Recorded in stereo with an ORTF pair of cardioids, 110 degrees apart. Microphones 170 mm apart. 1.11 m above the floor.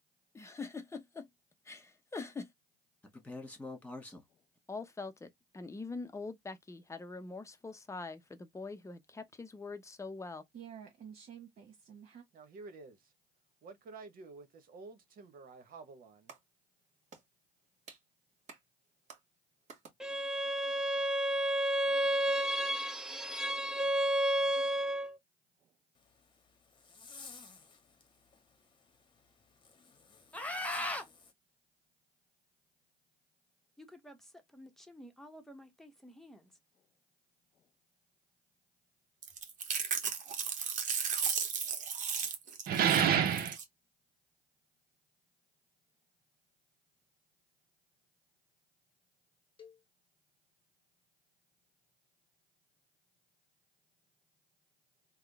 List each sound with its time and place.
0.3 s a giggle: 15° left, 0.7 m
3.0 s a man speaking: 10° left, 1.7 m
4.7 s a woman speaking: 15° left, 0.7 m
10.5 s a woman speaking: 55° right, 1.5 m
12.3 s a man speaking: 60° right, 1.3 m
16.3 s a clap: 45° right, 1.7 m
20.0 s a violin: 5° right, 0.6 m
25.9 s a zipper: 30° left, 1.1 m
30.3 s a scream: 10° left, 1.4 m
33.8 s a woman speaking: straight ahead, 1.1 m
39.2 s chewing: 50° right, 1.1 m
42.7 s a door slam: 65° right, 0.8 m
49.6 s a cowbell: 30° left, 1.0 m